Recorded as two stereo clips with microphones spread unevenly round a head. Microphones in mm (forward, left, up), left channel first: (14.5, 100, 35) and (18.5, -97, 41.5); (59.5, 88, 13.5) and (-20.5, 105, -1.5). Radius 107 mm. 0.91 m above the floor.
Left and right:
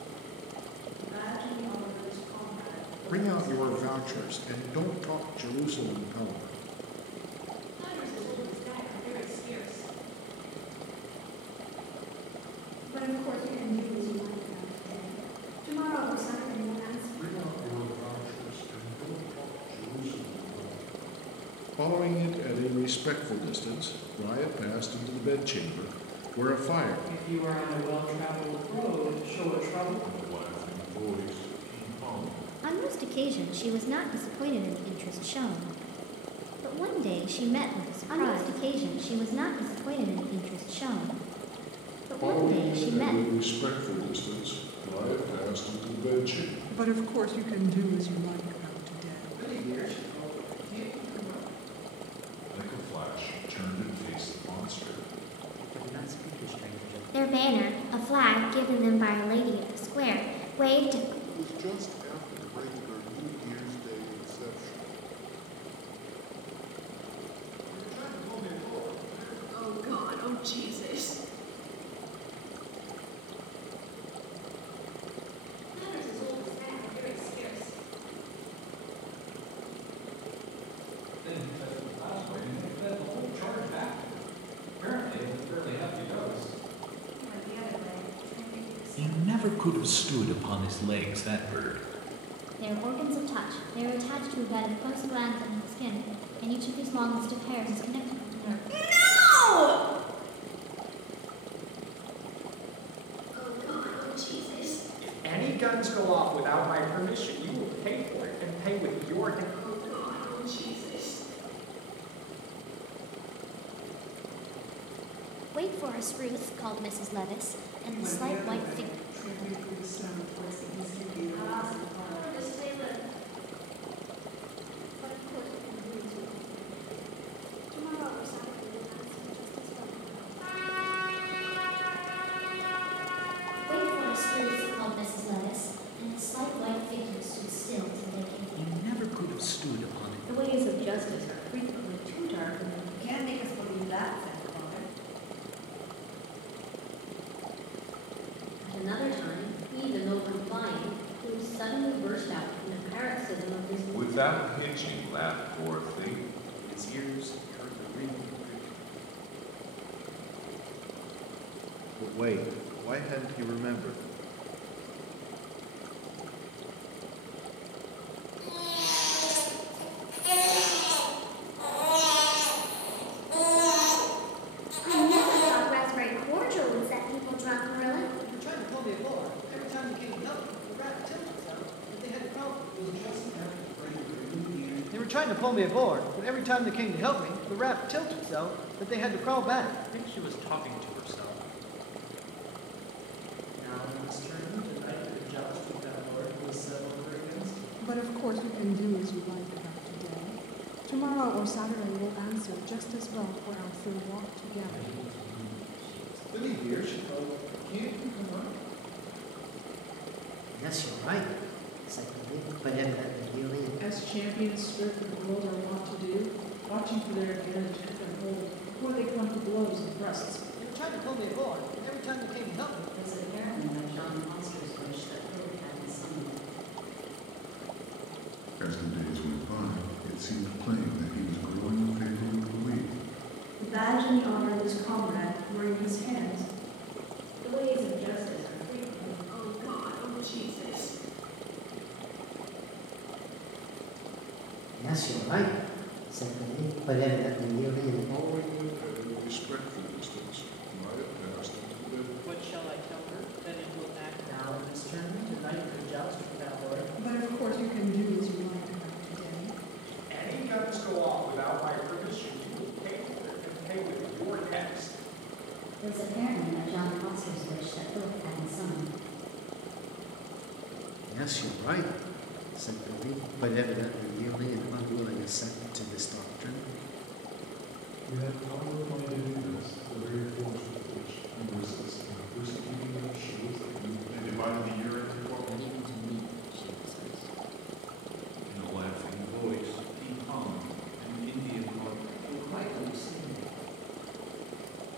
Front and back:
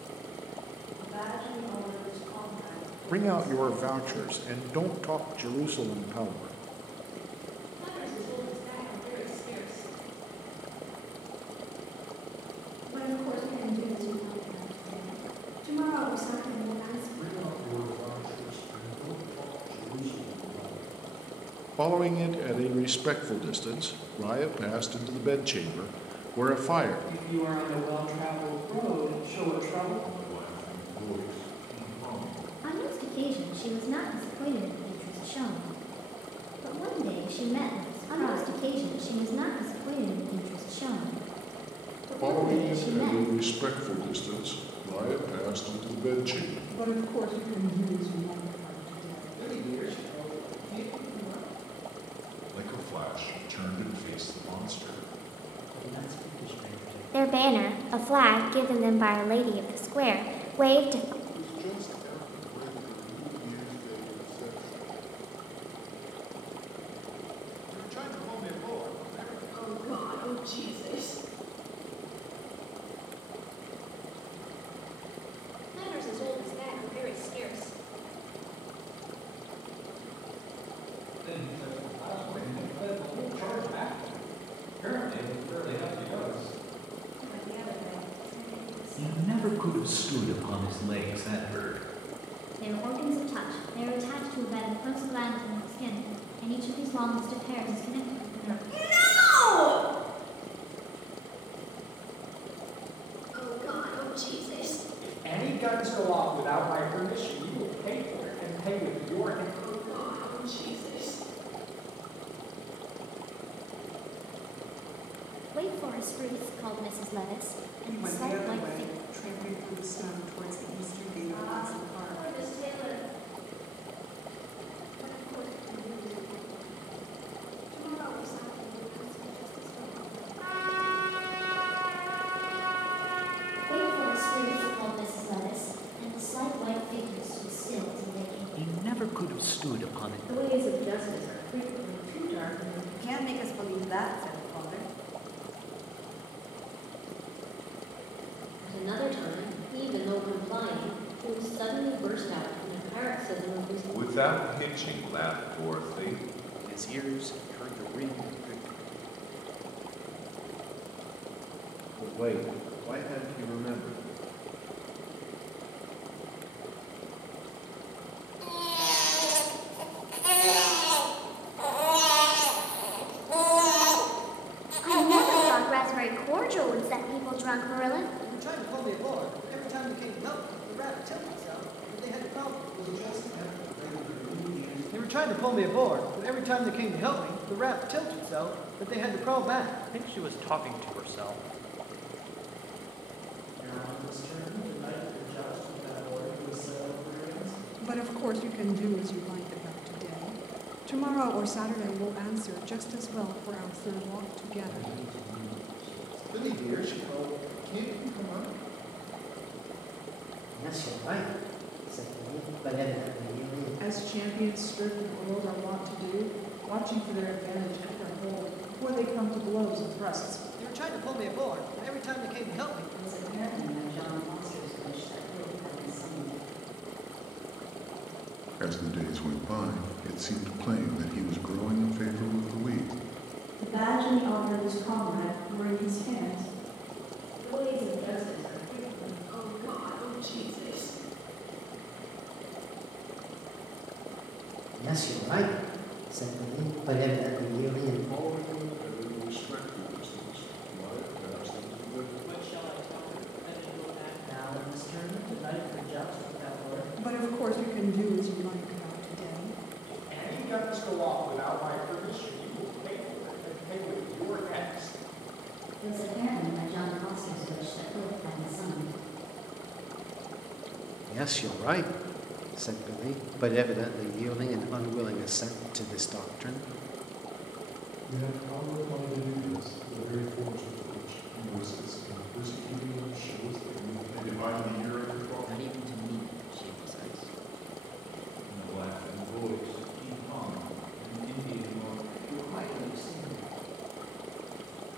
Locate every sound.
1.0 s a woman speaking: 110° right, 2 m
3.1 s a man speaking: 105° left, 0.6 m
7.8 s a woman speaking: 110° right, 2.5 m
12.9 s a woman speaking: 170° left, 1.8 m
17.2 s a man speaking: 175° left, 1.7 m
21.8 s a man speaking: 95° left, 0.6 m
27.1 s a woman speaking: 150° left, 1.9 m
30.0 s a man speaking: 45° right, 1.1 m
32.6 s a woman speaking: 85° right, 0.6 m
38.1 s a woman speaking: 175° right, 0.6 m
42.2 s a man speaking: 105° left, 1.0 m
46.7 s a woman speaking: 75° right, 0.6 m
49.4 s a man speaking: 65° right, 2 m
52.5 s a man speaking: 155° left, 0.8 m
55.7 s a man speaking: 15° right, 0.7 m
57.1 s a woman speaking: 110° left, 0.5 m
61.2 s a man speaking: 20° right, 0.7 m
67.7 s a man speaking: 85° left, 1.6 m
69.5 s a woman speaking: 90° right, 0.8 m
75.8 s a woman speaking: 75° left, 1.5 m
81.2 s a man speaking: 105° right, 3 m
87.2 s a woman speaking: 85° right, 2.5 m
89.0 s a man speaking: 140° right, 0.7 m
92.6 s a woman speaking: 110° right, 0.7 m
98.7 s a shout: 70° right, 1.1 m
103.3 s a woman speaking: 75° left, 1.3 m
105.0 s a man speaking: 85° right, 1.1 m
109.5 s a woman speaking: 160° right, 1.8 m
115.5 s a woman speaking: straight behind, 0.5 m
117.9 s a woman speaking: 115° left, 1.7 m
121.3 s a woman speaking: 65° right, 2 m
125.0 s a woman speaking: 35° right, 1.0 m
130.4 s a trumpet: 115° left, 0.8 m
133.7 s a woman speaking: 120° right, 2.5 m
138.6 s a man speaking: 65° left, 0.6 m
140.3 s a woman speaking: 140° right, 1.2 m
142.9 s a woman speaking: 50° left, 1.1 m
148.6 s a woman speaking: 160° left, 1.9 m
153.9 s a man speaking: 25° left, 0.9 m
156.6 s a man speaking: 75° left, 0.8 m
162.0 s a man speaking: 105° right, 0.6 m
168.4 s a baby crying: 60° left, 1.0 m
174.8 s a woman speaking: 75° left, 1.0 m
178.2 s a man speaking: 135° left, 1.1 m
182.6 s a man speaking: 150° left, 2.5 m
184.9 s a man speaking: 165° left, 0.5 m
189.9 s a man speaking: 110° left, 0.6 m
193.6 s a man speaking: 120° right, 1.2 m
197.8 s a woman speaking: 110° left, 0.5 m
204.7 s a man speaking: 70° right, 2 m
206.3 s a man speaking: 150° left, 1.1 m
210.6 s a man speaking: 105° right, 0.9 m
213.8 s a woman speaking: 130° left, 1.2 m
220.6 s a man speaking: 110° left, 0.7 m
222.9 s a woman speaking: 100° right, 3 m
228.6 s a man speaking: 85° left, 0.7 m
233.6 s a woman speaking: 70° right, 3 m
237.4 s a woman speaking: 75° right, 1.6 m
239.3 s a woman speaking: 160° left, 1.0 m
244.8 s a man speaking: 160° left, 1.4 m
248.1 s a man speaking: 95° right, 0.9 m
252.2 s a woman speaking: 10° right, 0.8 m
254.2 s a man speaking: 130° right, 1.6 m
257.0 s a woman speaking: 55° left, 1.1 m
259.9 s a man speaking: 70° right, 2 m
265.8 s a woman speaking: 155° right, 1.1 m
271.1 s a man speaking: 75° left, 0.6 m
278.1 s a man speaking: 170° left, 1.4 m
284.1 s a man speaking: 135° right, 1.8 m
285.5 s a man speaking: 125° left, 0.5 m
288.5 s a man speaking: 60° right, 1.0 m
292.1 s a man speaking: 115° right, 2 m